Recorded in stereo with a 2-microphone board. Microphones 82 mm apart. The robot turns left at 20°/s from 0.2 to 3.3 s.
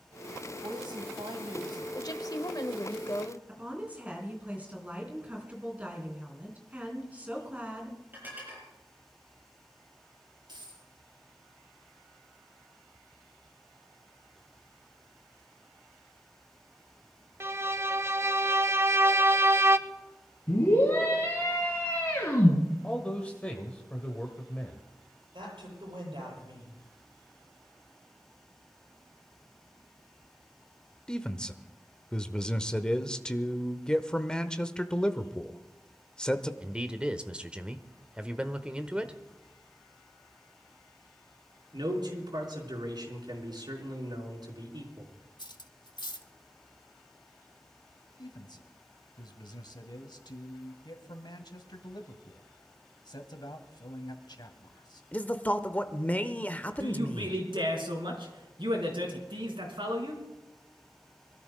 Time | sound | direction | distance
0.6 | a woman speaking | 65° right (ahead or behind) | 2.0 m
1.9 | a woman speaking | 50° left (ahead or behind) | 1.1 m
3.5 | a woman speaking | 20° right (ahead or behind) | 4 m
8.1 | dishes clattering | 25° right (ahead or behind) | 6.5 m
10.5 | a dropped coin | 65° right (ahead or behind) | 7.5 m
17.4 | a violin | 30° right (ahead or behind) | 0.5 m
20.5 | a scream | 25° left (ahead or behind) | 4 m
22.8 | a man speaking | 15° left (ahead or behind) | 1.4 m
25.3 | a man speaking | 75° right (ahead or behind) | 9.5 m
31.1 | a man speaking | 10° left (ahead or behind) | 0.8 m
36.6 | a man speaking | 15° right (ahead or behind) | 0.9 m
41.7 | a man speaking | 60° right (ahead or behind) | 4 m
45.4 | cutlery clinking | 65° left (ahead or behind) | 0.9 m
48.2 | a man speaking | 60° left (ahead or behind) | 1.9 m
55.1 | a man speaking | 20° left (ahead or behind) | 0.9 m
56.8 | a man speaking | 80° right | 4 m